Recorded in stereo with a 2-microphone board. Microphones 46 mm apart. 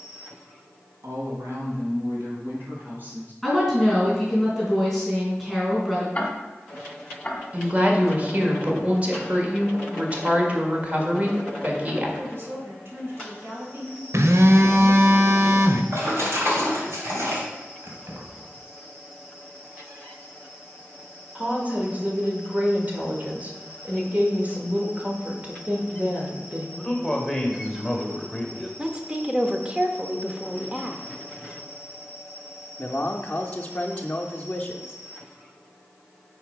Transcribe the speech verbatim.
All around them were their winter houses. I want to know if you can let the boys sing Carol, Brother. I'm glad you are here, but won't it hurt you? Retard your recovery? Becky Evans. Hans had exhibited great intelligence, and it gave me some little comfort to think then that he... Little Boivin and his mother were great deals. Let's think it over carefully before we act. Milan caused his friend to know of his wishes.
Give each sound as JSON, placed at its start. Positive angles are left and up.
{"t": 1.0, "sound": "a woman speaking", "side_deg": -70, "distance_m": 3.0}
{"t": 3.4, "sound": "a woman speaking", "side_deg": 0, "distance_m": 4.0}
{"t": 6.2, "sound": "ticking", "side_deg": 20, "distance_m": 1.4}
{"t": 7.5, "sound": "a woman speaking", "side_deg": -30, "distance_m": 1.5}
{"t": 12.2, "sound": "a woman speaking", "side_deg": -55, "distance_m": 2.5}
{"t": 14.1, "sound": "a phone buzzing", "side_deg": -70, "distance_m": 0.6}
{"t": 15.9, "sound": "a splash", "side_deg": -65, "distance_m": 2.5}
{"t": 17.8, "sound": "keys jangling", "side_deg": -70, "distance_m": 1.8}
{"t": 21.4, "sound": "a woman speaking", "side_deg": -35, "distance_m": 1.6}
{"t": 26.8, "sound": "a man speaking", "side_deg": 0, "distance_m": 1.7}
{"t": 28.8, "sound": "a woman speaking", "side_deg": -20, "distance_m": 0.9}
{"t": 32.8, "sound": "a man speaking", "side_deg": 20, "distance_m": 0.7}